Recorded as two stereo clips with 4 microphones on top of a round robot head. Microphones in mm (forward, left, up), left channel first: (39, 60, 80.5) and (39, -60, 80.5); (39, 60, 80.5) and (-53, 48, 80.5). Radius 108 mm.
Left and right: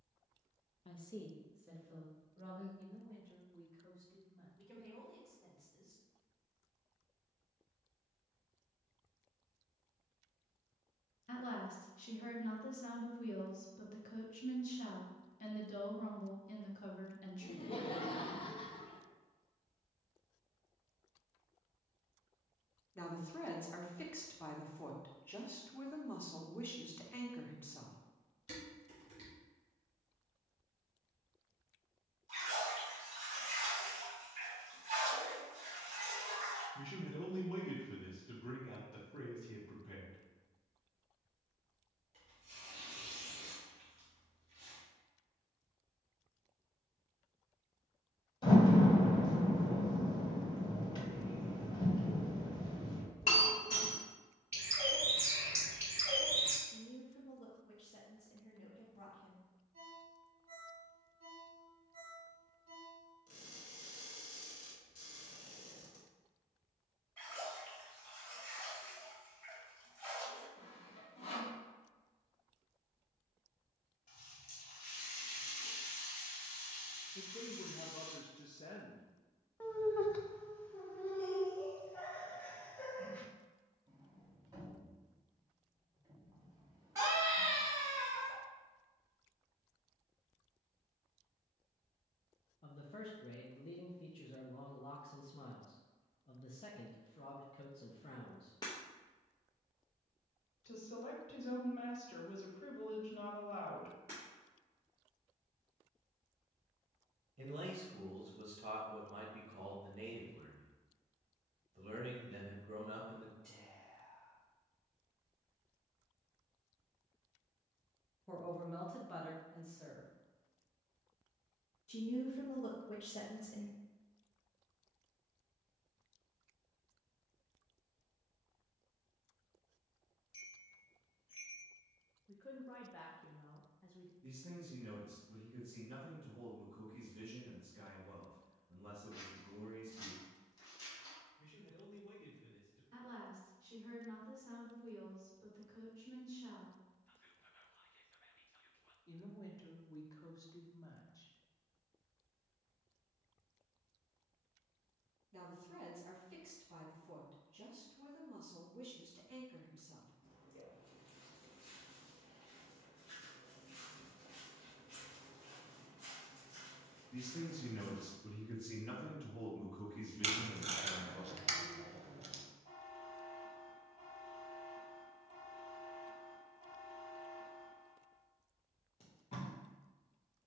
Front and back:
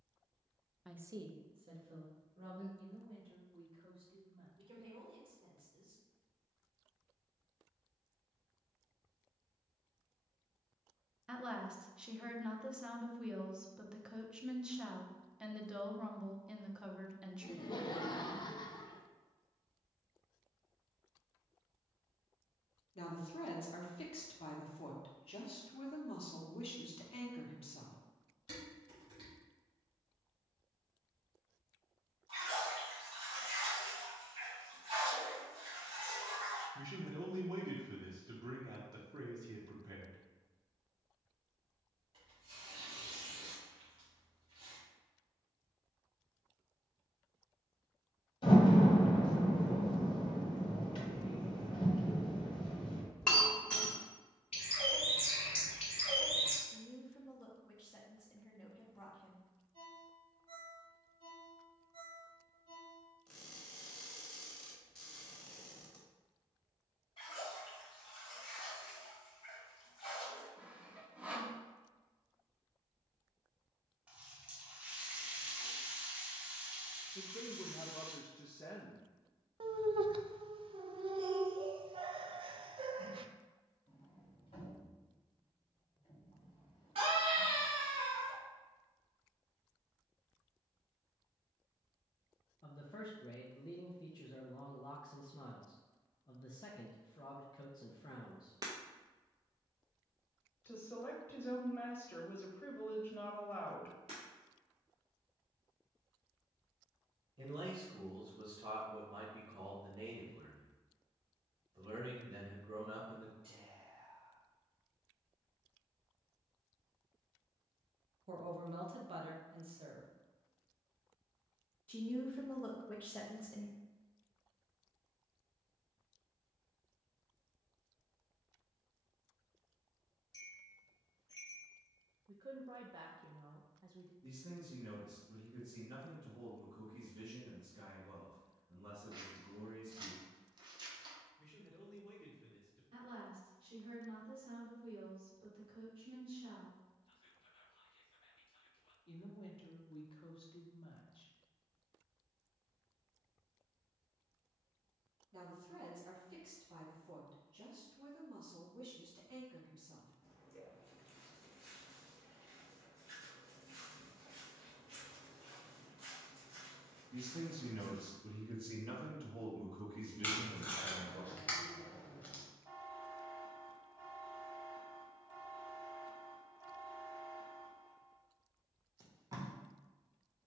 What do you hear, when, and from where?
0.8 s a woman speaking: 100° left, 0.7 m; by 2.7 s 155° right, 2.5 m
2.8 s a woman speaking: 160° right, 2 m
4.6 s a woman speaking: 175° left, 1.5 m
11.3 s a woman speaking: 105° left, 0.8 m
17.4 s laughter: 50° left, 0.6 m
22.9 s a woman speaking: 15° left, 0.9 m
28.5 s dishes clattering: 130° right, 1.7 m
32.3 s a splash: 130° right, 0.9 m
36.8 s a man speaking: 145° left, 0.9 m
42.1 s tearing paper: 130° right, 1.9 m
48.4 s a door slam: 35° left, 1.2 m
53.2 s breaking glass: 85° left, 1.3 m
54.5 s a bird: 25° right, 1.2 m
56.7 s a woman speaking: 70° left, 1.0 m
59.7 s a ringtone: 135° right, 1.8 m
63.3 s crushing: 85° left, 1.3 m
67.2 s a splash: 10° left, 1.4 m
70.6 s sawing: 110° left, 0.9 m
74.1 s a running tap: 110° left, 0.9 m
77.2 s a man speaking: 60° left, 0.8 m
79.6 s laughter: 165° left, 0.5 m
83.9 s a sliding door: 35° right, 1.0 m
87.0 s a scream: 160° right, 1.6 m
92.6 s a man speaking: 50° left, 0.6 m
98.6 s breaking glass: 150° left, 0.6 m
100.7 s a woman speaking: 75° left, 1.5 m
104.1 s breaking glass: 165° right, 1.8 m
107.4 s a man speaking: 130° right, 1.3 m
113.4 s whispering: 175° left, 1.7 m
118.3 s a woman speaking: 170° left, 0.7 m
121.9 s a woman speaking: 80° left, 0.7 m
130.3 s a bell: 55° left, 1.2 m
132.3 s a woman speaking: 165° left, 0.6 m
134.2 s a man speaking: 125° right, 1.9 m
139.1 s scissors: 155° left, 0.9 m
141.4 s a man speaking: 80° left, 1.2 m
142.9 s a woman speaking: 150° right, 2.0 m
147.1 s whispering: 15° left, 0.8 m
149.1 s a woman speaking: 30° left, 0.9 m
155.3 s a woman speaking: 130° right, 1.7 m
160.2 s footsteps: 60° left, 1.8 m; by 168.1 s 160° right, 3.5 m
167.1 s a man speaking: 175° left, 1.9 m
170.2 s tape being pulled: 65° right, 0.7 m
172.7 s a buzzer: 140° left, 1.0 m
179.0 s tape being pulled: 140° left, 1.1 m